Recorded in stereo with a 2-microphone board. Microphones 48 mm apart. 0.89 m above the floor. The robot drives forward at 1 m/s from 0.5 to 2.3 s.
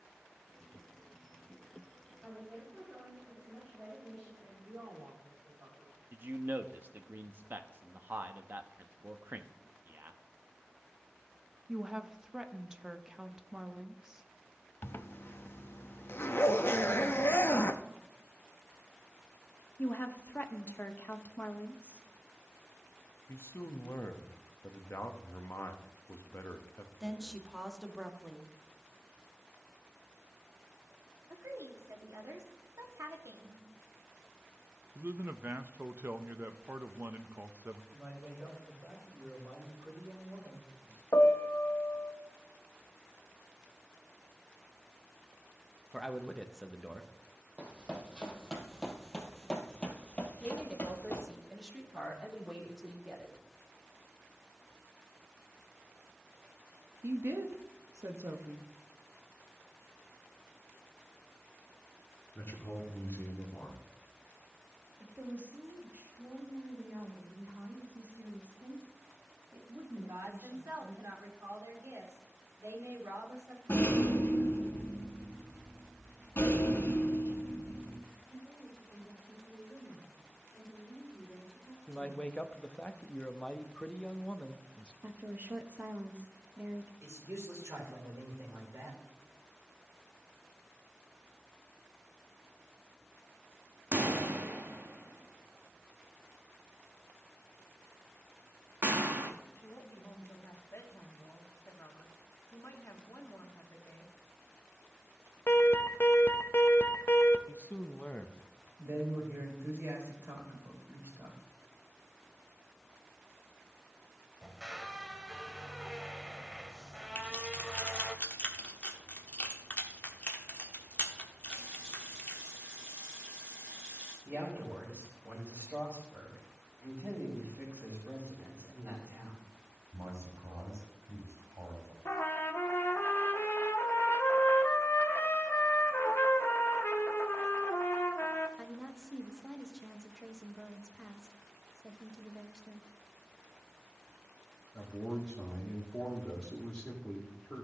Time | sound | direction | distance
2.2 | a woman speaking | 20° right (ahead or behind) | 5 m
4.7 | a woman speaking | 65° right (ahead or behind) | 2.5 m
6.1 | a man speaking | 40° right (ahead or behind) | 0.8 m
11.7 | a woman speaking | 15° right (ahead or behind) | 0.7 m
14.8 | a zipper | 50° left (ahead or behind) | 0.5 m
19.8 | a woman speaking | 40° left (ahead or behind) | 0.9 m
23.3 | a man speaking | 55° left (ahead or behind) | 0.9 m
27.0 | a woman speaking | 5° right (ahead or behind) | 1.1 m
31.3 | a woman speaking | 70° right (ahead or behind) | 1.7 m
35.0 | a man speaking | 40° right (ahead or behind) | 0.6 m
37.9 | a man speaking | 30° right (ahead or behind) | 4 m
41.1 | a piano | 65° left (ahead or behind) | 0.7 m
45.9 | a man speaking | centre (ahead or behind) | 0.7 m
47.6 | running footsteps | 25° right (ahead or behind) | 2.5 m
50.4 | a woman speaking | 15° right (ahead or behind) | 1.8 m
57.0 | a woman speaking | 65° right (ahead or behind) | 1.1 m
62.4 | a man speaking | 50° left (ahead or behind) | 2 m
65.0 | a woman speaking | 40° right (ahead or behind) | 1.8 m
70.0 | a woman speaking | 80° right | 2 m
73.7 | a rattle | 50° left (ahead or behind) | 2.5 m
78.3 | a woman speaking | centre (ahead or behind) | 2.5 m
81.9 | a man speaking | 25° left (ahead or behind) | 0.7 m
85.0 | a woman speaking | 35° right (ahead or behind) | 1.0 m
87.0 | a man speaking | 70° right (ahead or behind) | 3.5 m
93.9 | a pop | 45° right (ahead or behind) | 1.0 m
99.6 | a woman speaking | 60° left (ahead or behind) | 1.7 m
105.5 | an alarm | 55° left (ahead or behind) | 0.6 m
107.5 | a man speaking | 30° left (ahead or behind) | 0.6 m
108.8 | a man speaking | 50° right (ahead or behind) | 3 m
114.4 | a squeak | 10° right (ahead or behind) | 0.9 m
117.2 | keys jangling | 35° left (ahead or behind) | 1.3 m
121.5 | a running tap | 30° right (ahead or behind) | 4.5 m
124.2 | a man speaking | 30° right (ahead or behind) | 3.5 m
129.9 | a man speaking | 80° right | 4.5 m
132.1 | a trumpet | 55° left (ahead or behind) | 1.0 m
138.6 | a woman speaking | 10° right (ahead or behind) | 1.0 m
144.7 | a man speaking | 10° left (ahead or behind) | 2 m